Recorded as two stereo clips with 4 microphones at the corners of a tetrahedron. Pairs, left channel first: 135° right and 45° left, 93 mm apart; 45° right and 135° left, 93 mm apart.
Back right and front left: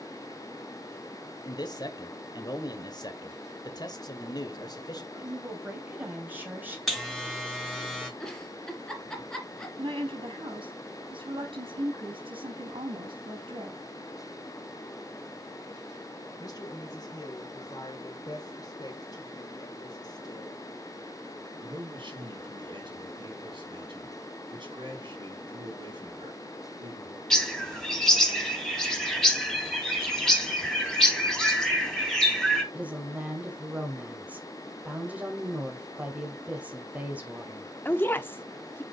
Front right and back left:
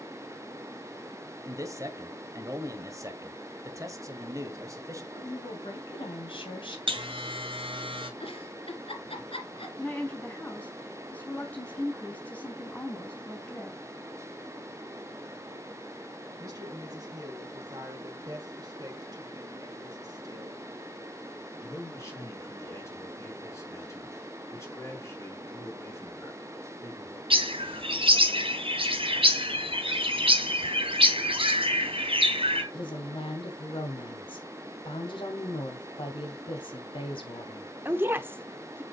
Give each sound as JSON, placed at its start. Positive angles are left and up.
{"t": 1.4, "sound": "a man speaking", "azimuth_deg": -175, "distance_m": 1.6}
{"t": 5.2, "sound": "a woman speaking", "azimuth_deg": -25, "distance_m": 3.5}
{"t": 6.9, "sound": "a buzzer", "azimuth_deg": 135, "distance_m": 3.0}
{"t": 8.2, "sound": "a giggle", "azimuth_deg": -55, "distance_m": 2.5}
{"t": 9.8, "sound": "a woman speaking", "azimuth_deg": 30, "distance_m": 4.5}
{"t": 16.4, "sound": "a woman speaking", "azimuth_deg": -175, "distance_m": 1.9}
{"t": 21.6, "sound": "a man speaking", "azimuth_deg": 15, "distance_m": 4.5}
{"t": 27.3, "sound": "a bird", "azimuth_deg": 140, "distance_m": 3.0}
{"t": 32.7, "sound": "a woman speaking", "azimuth_deg": -30, "distance_m": 2.5}
{"t": 37.9, "sound": "a woman speaking", "azimuth_deg": 175, "distance_m": 0.8}